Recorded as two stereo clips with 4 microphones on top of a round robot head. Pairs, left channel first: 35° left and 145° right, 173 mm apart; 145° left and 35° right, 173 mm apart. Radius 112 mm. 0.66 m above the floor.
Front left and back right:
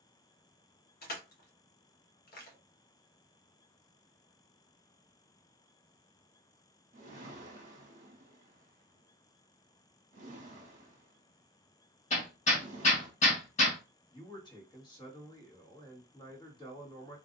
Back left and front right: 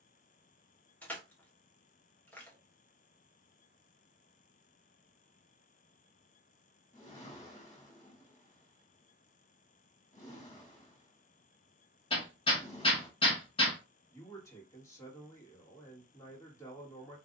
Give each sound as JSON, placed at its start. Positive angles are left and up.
{"t": 1.0, "sound": "crushing", "azimuth_deg": 65, "distance_m": 1.0}
{"t": 6.9, "sound": "a whoosh", "azimuth_deg": -170, "distance_m": 1.4}
{"t": 12.1, "sound": "hammering", "azimuth_deg": 85, "distance_m": 1.1}
{"t": 14.1, "sound": "a man speaking", "azimuth_deg": 85, "distance_m": 1.5}